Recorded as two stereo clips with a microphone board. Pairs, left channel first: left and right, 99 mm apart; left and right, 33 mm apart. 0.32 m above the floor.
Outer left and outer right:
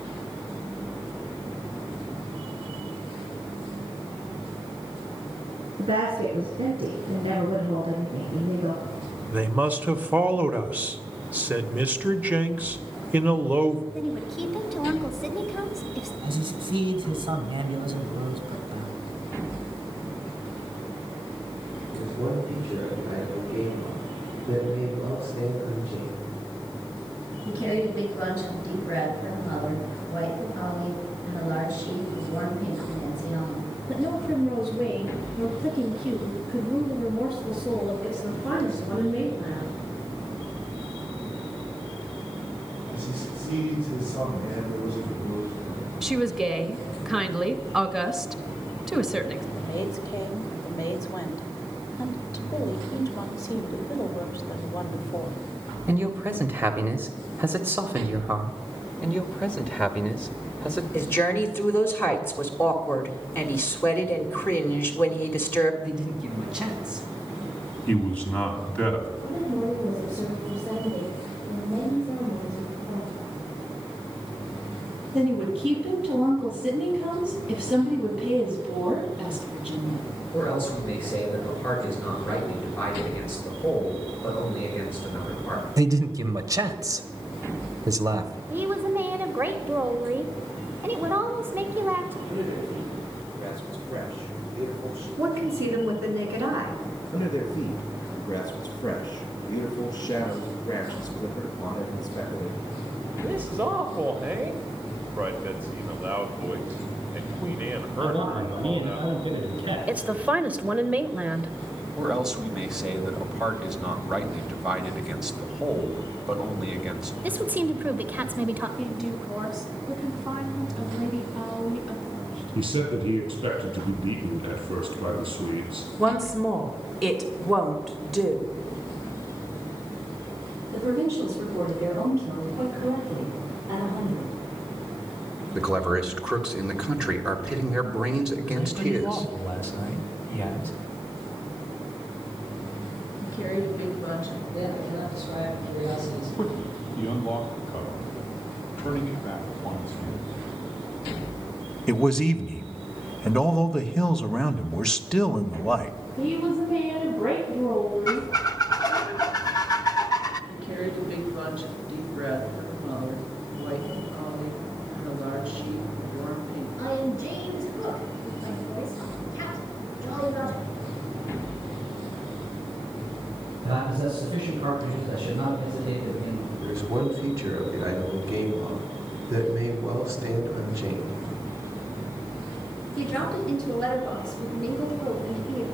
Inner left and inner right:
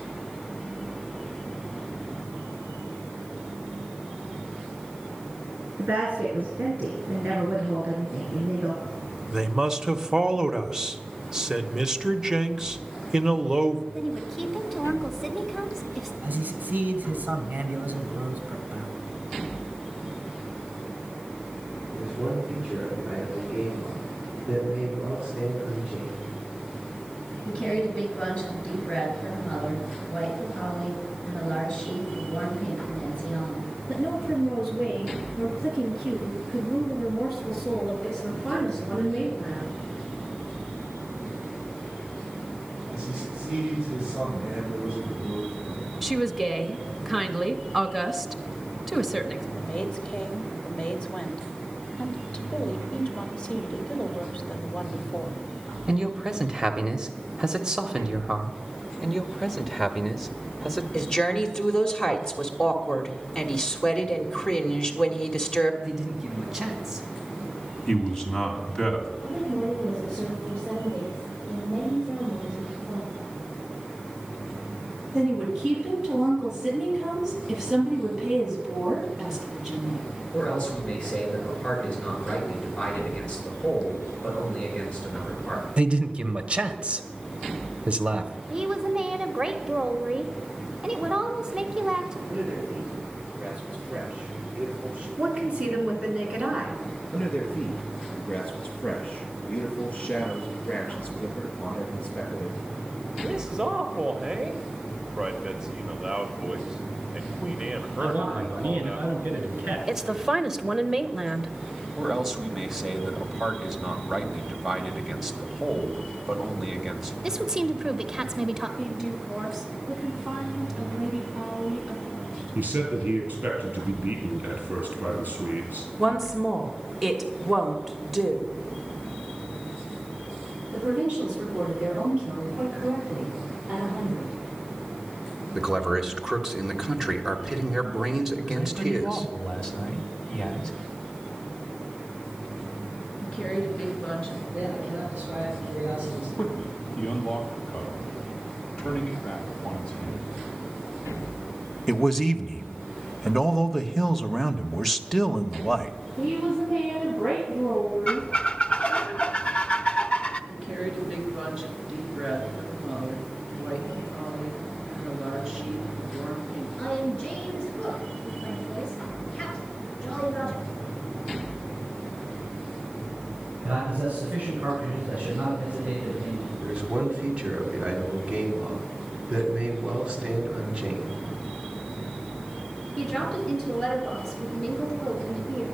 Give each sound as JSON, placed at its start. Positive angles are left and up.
{"t": 5.8, "sound": "a woman speaking", "side_deg": -65, "distance_m": 3.5}
{"t": 9.3, "sound": "a man speaking", "side_deg": -15, "distance_m": 0.9}
{"t": 13.9, "sound": "a woman speaking", "side_deg": 0, "distance_m": 1.7}
{"t": 16.2, "sound": "a man speaking", "side_deg": -55, "distance_m": 2.0}
{"t": 21.9, "sound": "a man speaking", "side_deg": -25, "distance_m": 3.5}
{"t": 27.4, "sound": "a woman speaking", "side_deg": 25, "distance_m": 5.5}
{"t": 33.9, "sound": "a woman speaking", "side_deg": -5, "distance_m": 6.0}
{"t": 38.0, "sound": "a woman speaking", "side_deg": 15, "distance_m": 4.0}
{"t": 42.9, "sound": "a man speaking", "side_deg": -20, "distance_m": 6.5}
{"t": 46.0, "sound": "a woman speaking", "side_deg": -5, "distance_m": 1.0}
{"t": 49.5, "sound": "a woman speaking", "side_deg": 30, "distance_m": 1.5}
{"t": 55.9, "sound": "a man speaking", "side_deg": -20, "distance_m": 1.1}
{"t": 59.0, "sound": "a man speaking", "side_deg": 5, "distance_m": 0.9}
{"t": 60.9, "sound": "a woman speaking", "side_deg": 20, "distance_m": 1.5}
{"t": 65.8, "sound": "a man speaking", "side_deg": -10, "distance_m": 2.0}
{"t": 67.9, "sound": "a man speaking", "side_deg": 15, "distance_m": 2.5}
{"t": 69.2, "sound": "a woman speaking", "side_deg": 20, "distance_m": 6.5}
{"t": 75.1, "sound": "a woman speaking", "side_deg": -10, "distance_m": 7.0}
{"t": 80.3, "sound": "a man speaking", "side_deg": 25, "distance_m": 4.5}
{"t": 85.8, "sound": "a man speaking", "side_deg": -35, "distance_m": 1.1}
{"t": 88.5, "sound": "a woman speaking", "side_deg": -25, "distance_m": 1.1}
{"t": 92.3, "sound": "a man speaking", "side_deg": -30, "distance_m": 7.0}
{"t": 95.2, "sound": "a woman speaking", "side_deg": -30, "distance_m": 4.5}
{"t": 97.1, "sound": "a man speaking", "side_deg": 40, "distance_m": 4.0}
{"t": 103.2, "sound": "a man speaking", "side_deg": -20, "distance_m": 1.0}
{"t": 108.0, "sound": "a man speaking", "side_deg": -60, "distance_m": 5.5}
{"t": 109.9, "sound": "a woman speaking", "side_deg": -15, "distance_m": 0.9}
{"t": 112.0, "sound": "a man speaking", "side_deg": -5, "distance_m": 1.5}
{"t": 117.2, "sound": "a woman speaking", "side_deg": -20, "distance_m": 0.9}
{"t": 118.8, "sound": "a woman speaking", "side_deg": 0, "distance_m": 4.0}
{"t": 122.5, "sound": "a man speaking", "side_deg": -60, "distance_m": 4.0}
{"t": 126.0, "sound": "a woman speaking", "side_deg": 0, "distance_m": 1.4}
{"t": 130.7, "sound": "a woman speaking", "side_deg": -30, "distance_m": 7.5}
{"t": 135.6, "sound": "a man speaking", "side_deg": -10, "distance_m": 1.4}
{"t": 138.4, "sound": "a man speaking", "side_deg": 20, "distance_m": 2.5}
{"t": 143.2, "sound": "a woman speaking", "side_deg": 35, "distance_m": 5.5}
{"t": 144.5, "sound": "a man speaking", "side_deg": -30, "distance_m": 6.0}
{"t": 146.4, "sound": "a man speaking", "side_deg": 20, "distance_m": 1.6}
{"t": 151.9, "sound": "a man speaking", "side_deg": 5, "distance_m": 0.8}
{"t": 156.2, "sound": "a woman speaking", "side_deg": -5, "distance_m": 6.5}
{"t": 158.1, "sound": "a squeak", "side_deg": 40, "distance_m": 0.7}
{"t": 160.5, "sound": "a woman speaking", "side_deg": -10, "distance_m": 4.5}
{"t": 166.8, "sound": "a woman speaking", "side_deg": 35, "distance_m": 6.5}
{"t": 173.6, "sound": "a man speaking", "side_deg": -45, "distance_m": 4.5}
{"t": 176.6, "sound": "a man speaking", "side_deg": -30, "distance_m": 3.0}
{"t": 183.0, "sound": "a woman speaking", "side_deg": 10, "distance_m": 6.5}